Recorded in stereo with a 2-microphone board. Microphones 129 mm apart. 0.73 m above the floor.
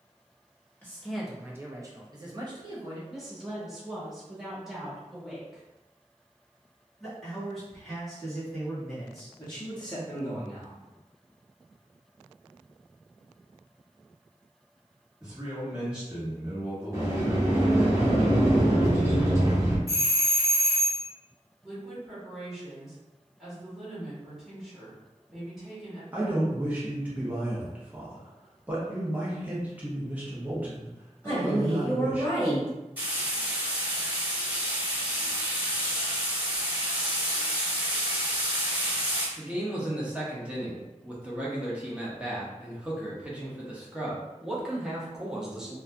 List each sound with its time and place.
0.8 s a man speaking: 15° left (ahead or behind), 0.6 m; by 3.0 s 35° right (ahead or behind), 1.2 m
3.1 s a woman speaking: 5° right (ahead or behind), 1.1 m
7.0 s a man speaking: centre (ahead or behind), 1.7 m
9.4 s a man speaking: 30° left (ahead or behind), 0.7 m
15.2 s a man speaking: 10° right (ahead or behind), 1.5 m
16.9 s a sliding door: 25° right (ahead or behind), 1.0 m
19.9 s a doorbell: 25° right (ahead or behind), 1.1 m
21.6 s a woman speaking: 5° right (ahead or behind), 1.2 m
26.1 s a man speaking: 15° right (ahead or behind), 0.6 m
31.2 s a woman speaking: 25° left (ahead or behind), 1.5 m
33.0 s frying: 15° right (ahead or behind), 1.6 m
39.4 s a man speaking: 10° right (ahead or behind), 0.7 m
44.4 s a man speaking: 5° right (ahead or behind), 0.7 m